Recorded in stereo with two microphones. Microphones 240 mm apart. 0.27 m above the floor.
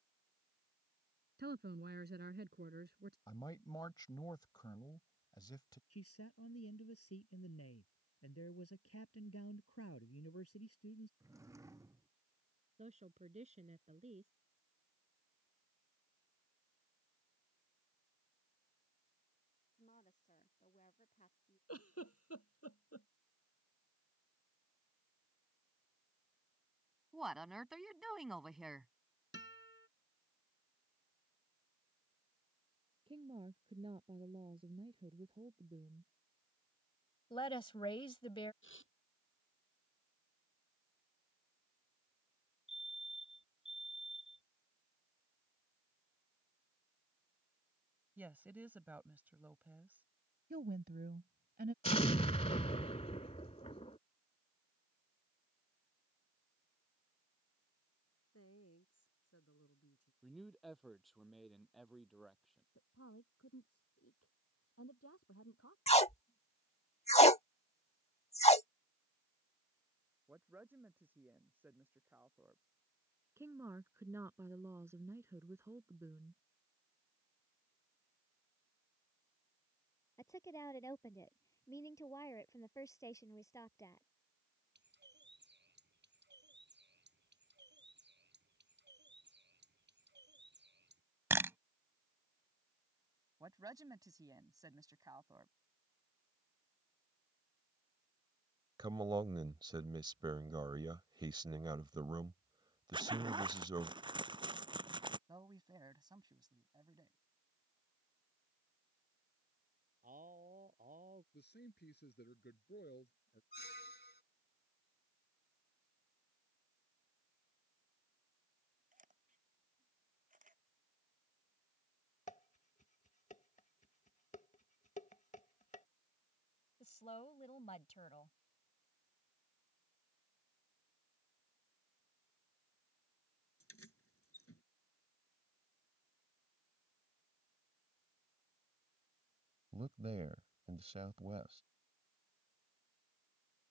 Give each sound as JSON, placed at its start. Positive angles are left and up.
{"t": 1.4, "sound": "a woman speaking", "side_deg": -45}
{"t": 3.3, "sound": "a man speaking", "side_deg": 15}
{"t": 5.9, "sound": "a man speaking", "side_deg": 75}
{"t": 11.2, "sound": "a drawer", "side_deg": -15}
{"t": 12.8, "sound": "a woman speaking", "side_deg": -30}
{"t": 19.8, "sound": "a woman speaking", "side_deg": 30}
{"t": 21.7, "sound": "a giggle", "side_deg": 80}
{"t": 27.1, "sound": "a woman speaking", "side_deg": 0}
{"t": 29.3, "sound": "a guitar", "side_deg": 50}
{"t": 33.1, "sound": "a woman speaking", "side_deg": -20}
{"t": 37.3, "sound": "a woman speaking", "side_deg": 20}
{"t": 38.6, "sound": "tearing paper", "side_deg": 55}
{"t": 42.7, "sound": "a fire alarm", "side_deg": 20}
{"t": 48.2, "sound": "a woman speaking", "side_deg": -5}
{"t": 50.5, "sound": "a woman speaking", "side_deg": -40}
{"t": 51.8, "sound": "an explosion", "side_deg": 25}
{"t": 58.3, "sound": "a woman speaking", "side_deg": 75}
{"t": 60.2, "sound": "a man speaking", "side_deg": 0}
{"t": 62.8, "sound": "a woman speaking", "side_deg": 70}
{"t": 65.9, "sound": "tape being pulled", "side_deg": 25}
{"t": 70.3, "sound": "a woman speaking", "side_deg": -5}
{"t": 73.4, "sound": "a woman speaking", "side_deg": -10}
{"t": 80.2, "sound": "a woman speaking", "side_deg": 15}
{"t": 84.8, "sound": "a bird", "side_deg": -45}
{"t": 91.3, "sound": "a camera shutter", "side_deg": -10}
{"t": 93.4, "sound": "a woman speaking", "side_deg": -15}
{"t": 98.8, "sound": "a man speaking", "side_deg": -20}
{"t": 102.9, "sound": "a zipper", "side_deg": -20}
{"t": 105.3, "sound": "a man speaking", "side_deg": -20}
{"t": 110.0, "sound": "a man speaking", "side_deg": -35}
{"t": 111.3, "sound": "a man speaking", "side_deg": 45}
{"t": 113.5, "sound": "a squeak", "side_deg": 45}
{"t": 118.9, "sound": "a camera shutter", "side_deg": -35}
{"t": 122.3, "sound": "dishes clattering", "side_deg": 30}
{"t": 126.8, "sound": "a woman speaking", "side_deg": 30}
{"t": 133.6, "sound": "keys jangling", "side_deg": 70}
{"t": 139.7, "sound": "a man speaking", "side_deg": -25}